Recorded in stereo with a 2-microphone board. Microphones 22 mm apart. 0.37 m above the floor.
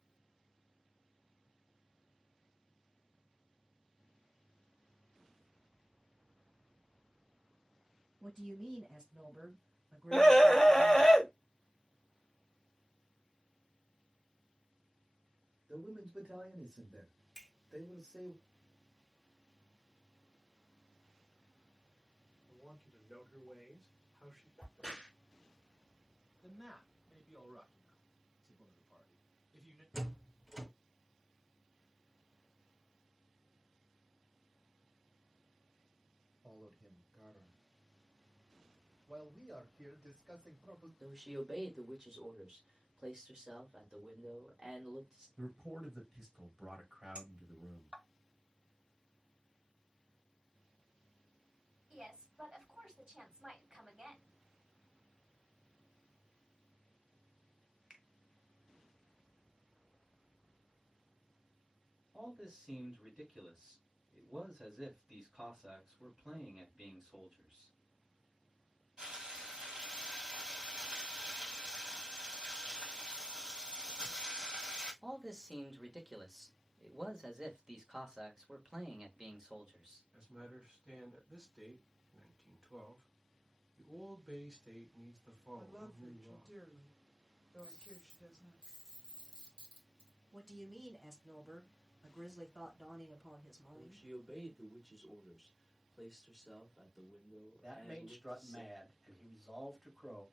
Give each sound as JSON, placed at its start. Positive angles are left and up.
{"t": 8.2, "sound": "a woman speaking", "side_deg": -25, "distance_m": 1.9}
{"t": 10.1, "sound": "a scream", "side_deg": 25, "distance_m": 0.9}
{"t": 15.7, "sound": "a man speaking", "side_deg": -25, "distance_m": 1.2}
{"t": 17.4, "sound": "a finger snap", "side_deg": -15, "distance_m": 1.4}
{"t": 22.5, "sound": "a man speaking", "side_deg": -10, "distance_m": 1.3}
{"t": 24.6, "sound": "a crack", "side_deg": -50, "distance_m": 2.5}
{"t": 26.4, "sound": "a man speaking", "side_deg": -25, "distance_m": 2.0}
{"t": 29.9, "sound": "a door slam", "side_deg": -20, "distance_m": 1.4}
{"t": 36.4, "sound": "a man speaking", "side_deg": -45, "distance_m": 1.7}
{"t": 41.0, "sound": "a man speaking", "side_deg": -35, "distance_m": 1.3}
{"t": 45.4, "sound": "a man speaking", "side_deg": -15, "distance_m": 1.8}
{"t": 47.1, "sound": "a clink", "side_deg": -60, "distance_m": 0.7}
{"t": 51.9, "sound": "a woman speaking", "side_deg": -40, "distance_m": 2.5}
{"t": 57.9, "sound": "a finger snap", "side_deg": -45, "distance_m": 0.8}
{"t": 62.1, "sound": "a man speaking", "side_deg": -25, "distance_m": 2.5}
{"t": 69.0, "sound": "frying", "side_deg": -50, "distance_m": 2.0}
{"t": 75.0, "sound": "a man speaking", "side_deg": -25, "distance_m": 1.0}
{"t": 80.1, "sound": "a man speaking", "side_deg": -30, "distance_m": 2.5}
{"t": 85.6, "sound": "a woman speaking", "side_deg": -10, "distance_m": 1.6}
{"t": 87.6, "sound": "a camera shutter", "side_deg": -15, "distance_m": 2.0}
{"t": 90.3, "sound": "a woman speaking", "side_deg": 5, "distance_m": 1.4}
{"t": 93.7, "sound": "a man speaking", "side_deg": 5, "distance_m": 1.2}
{"t": 97.6, "sound": "a man speaking", "side_deg": -20, "distance_m": 2.5}